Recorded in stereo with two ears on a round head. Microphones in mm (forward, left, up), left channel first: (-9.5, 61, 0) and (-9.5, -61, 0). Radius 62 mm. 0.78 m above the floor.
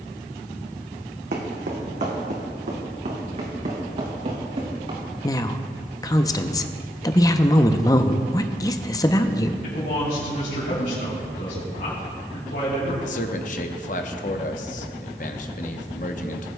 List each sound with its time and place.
1.3 s footsteps: 65° right (ahead or behind), 2 m; by 5.0 s 45° right (ahead or behind), 3.5 m
5.2 s a woman speaking: 25° left (ahead or behind), 0.6 m
9.6 s a man speaking: 80° left, 3.5 m
13.0 s a man speaking: 60° left (ahead or behind), 0.8 m